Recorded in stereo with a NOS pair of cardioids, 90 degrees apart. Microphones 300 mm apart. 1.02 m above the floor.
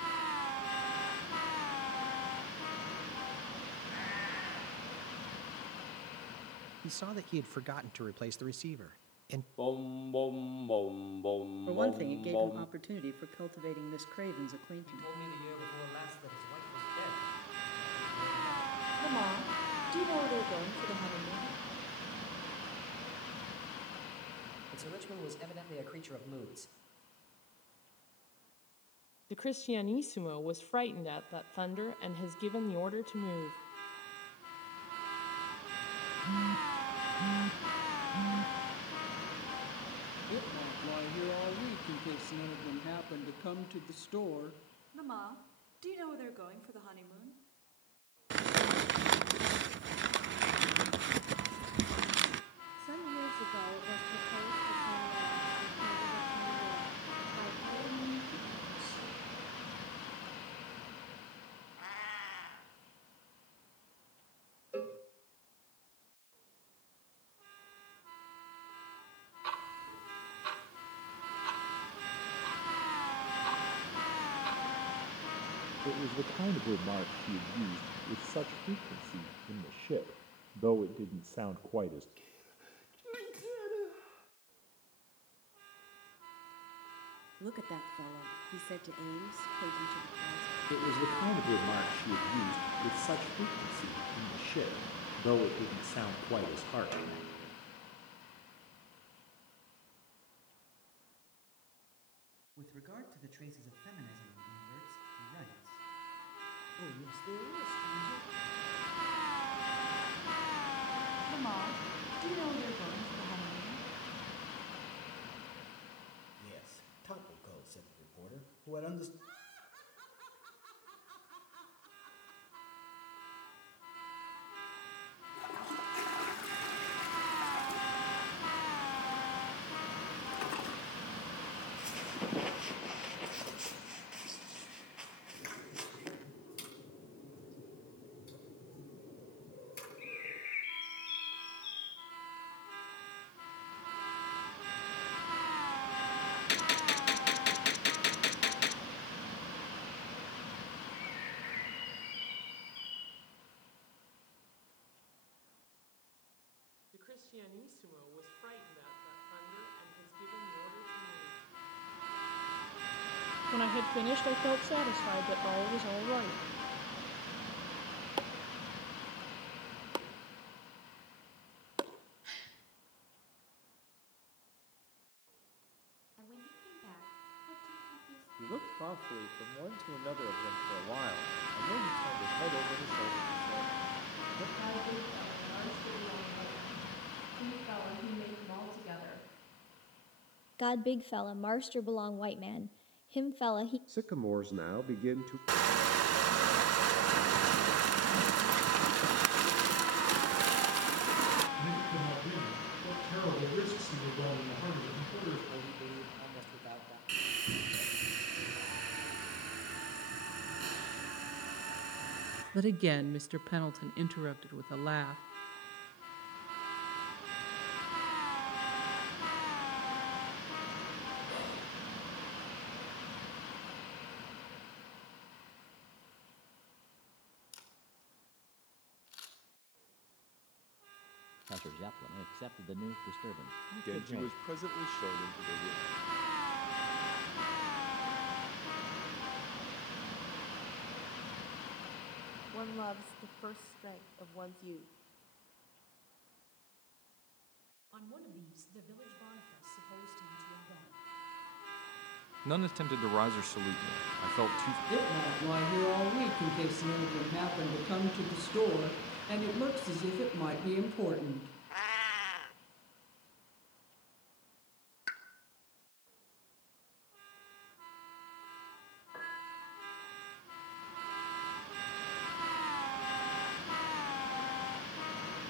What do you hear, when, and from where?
3.9 s a cat meowing: 35° left, 9 m
6.8 s a man speaking: 70° right, 0.6 m
9.6 s singing: 20° left, 0.9 m
11.7 s a man speaking: 40° right, 2 m
14.9 s a man speaking: 70° left, 5.5 m
19.0 s a woman speaking: 15° right, 4.5 m
24.7 s a man speaking: straight ahead, 4.5 m
29.3 s a woman speaking: 25° left, 1.2 m
36.2 s a phone buzzing: 45° right, 0.9 m
40.3 s a woman speaking: 60° left, 1.9 m
44.9 s a woman speaking: 70° right, 3.5 m
48.3 s crumpling: 40° right, 0.5 m
52.8 s a woman speaking: 35° right, 2.0 m
57.6 s a woman speaking: 45° right, 8.5 m
61.8 s a cat meowing: 50° left, 3.5 m
64.7 s a cowbell: 5° right, 3 m
69.4 s ticking: 65° right, 2 m
75.8 s a man speaking: 20° right, 1.0 m
82.2 s a sneeze: 5° right, 2.5 m
87.4 s a woman speaking: 40° right, 1.8 m
90.7 s a man speaking: 70° left, 2.5 m
96.9 s a snare drum: 55° right, 1.7 m
102.6 s a man speaking: 35° right, 6.5 m
106.8 s a man speaking: 15° left, 3 m
111.3 s a woman speaking: 10° left, 6.5 m
116.4 s a man speaking: 25° left, 5 m
119.2 s laughter: 45° right, 8 m
125.3 s a toilet flushing: 65° left, 0.8 m
131.8 s a squeak: 5° right, 6.5 m
135.3 s a pop: 30° left, 9.5 m
140.0 s a bird: 70° left, 4 m
146.5 s a gunshot: 35° left, 0.5 m
150.9 s a bird: 60° left, 4 m
156.9 s a woman speaking: 50° right, 4 m
163.5 s a woman speaking: 20° right, 1.2 m
168.2 s chopping: 15° right, 1.4 m
172.2 s a gasp: 45° right, 5 m
176.2 s a woman speaking: straight ahead, 10 m
178.4 s a man speaking: 15° right, 2.0 m
184.6 s a woman speaking: 65° left, 6 m
190.6 s a woman speaking: 20° left, 1.0 m
193.9 s a man speaking: 40° right, 1.1 m
195.5 s crushing: 55° right, 1.0 m
201.6 s a man speaking: 25° left, 9 m
205.5 s a man speaking: 30° right, 3.5 m
207.1 s sawing: 55° right, 7 m
212.5 s a woman speaking: 45° right, 0.9 m
221.3 s whispering: 40° left, 1.8 m
227.5 s a camera shutter: 55° left, 4.5 m
231.5 s a man speaking: 20° right, 0.8 m
233.8 s a man speaking: straight ahead, 0.8 m
242.5 s a woman speaking: 15° left, 1.8 m
247.9 s a woman speaking: 60° right, 4.5 m
252.4 s a man speaking: 70° right, 0.9 m
254.9 s a woman speaking: straight ahead, 8.5 m
261.7 s a cat meowing: 55° left, 0.7 m
265.1 s a pop: 35° left, 2 m
269.1 s a piano: 5° right, 9.5 m